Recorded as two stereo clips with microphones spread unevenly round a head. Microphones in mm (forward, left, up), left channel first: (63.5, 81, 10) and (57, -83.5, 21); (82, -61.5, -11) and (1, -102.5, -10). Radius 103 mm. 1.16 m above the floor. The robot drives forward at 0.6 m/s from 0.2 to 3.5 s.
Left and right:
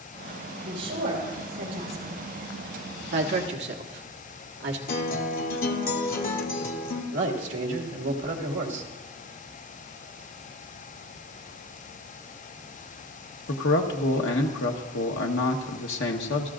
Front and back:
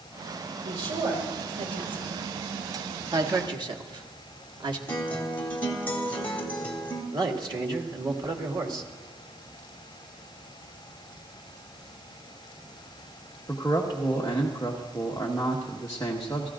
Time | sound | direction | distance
0.6 | a woman speaking | 130° right | 4.5 m
3.1 | a man speaking | 110° right | 1.6 m
4.9 | a guitar | 95° left | 1.2 m
7.1 | a man speaking | 115° right | 2 m
13.5 | a man speaking | 105° left | 1.3 m